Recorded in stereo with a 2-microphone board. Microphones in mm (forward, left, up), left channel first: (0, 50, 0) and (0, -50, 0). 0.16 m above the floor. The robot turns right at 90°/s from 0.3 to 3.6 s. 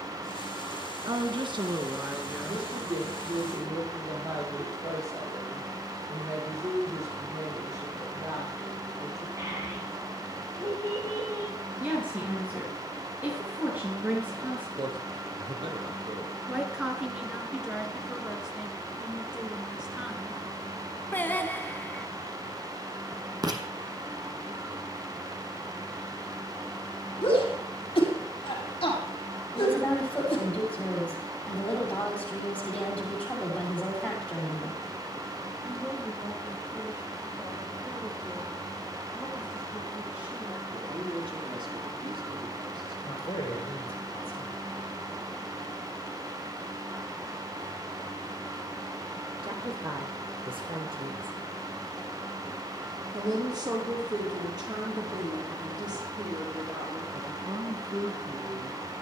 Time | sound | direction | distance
1.0 | a woman speaking | 125° right | 1.6 m
2.5 | a woman speaking | 135° right | 7.5 m
9.4 | a child speaking | 35° right (ahead or behind) | 8 m
11.8 | a woman speaking | 20° right (ahead or behind) | 3 m
14.8 | a man speaking | 55° right (ahead or behind) | 2 m
16.5 | a woman speaking | 10° right (ahead or behind) | 2 m
21.1 | singing | 20° left (ahead or behind) | 0.7 m
23.4 | writing | 40° right (ahead or behind) | 1.5 m
27.2 | a shout | 60° left (ahead or behind) | 6 m
29.6 | a woman speaking | 15° left (ahead or behind) | 7.5 m
35.6 | a woman speaking | 10° right (ahead or behind) | 5.5 m
40.7 | a man speaking | 55° right (ahead or behind) | 4.5 m
43.0 | a man speaking | 65° left (ahead or behind) | 4 m
49.4 | a woman speaking | 60° right (ahead or behind) | 2.5 m
53.1 | a woman speaking | 45° right (ahead or behind) | 4.5 m
57.1 | a man speaking | 45° right (ahead or behind) | 2.5 m